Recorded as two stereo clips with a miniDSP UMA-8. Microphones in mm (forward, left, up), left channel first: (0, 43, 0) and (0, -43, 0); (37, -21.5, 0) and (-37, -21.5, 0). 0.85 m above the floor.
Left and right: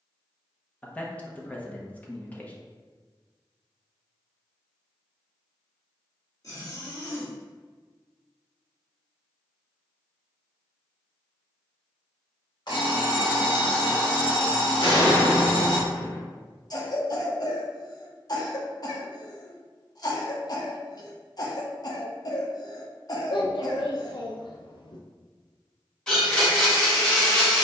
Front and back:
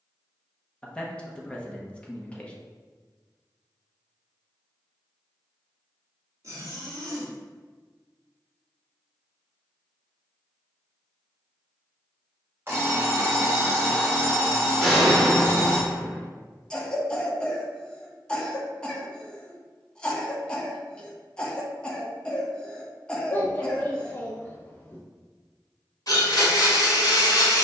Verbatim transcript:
Effect of the President's communication. Let Terry say that.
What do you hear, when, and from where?
0.8 s a man speaking: 50° left, 0.7 m
6.4 s a zipper: 140° left, 1.3 m
12.7 s an alarm clock: 125° left, 1.3 m
14.8 s a door slam: 95° left, 1.2 m
16.7 s a cough: 75° left, 0.9 m
23.3 s a child speaking: 65° left, 0.5 m
26.1 s a blender: 10° left, 1.5 m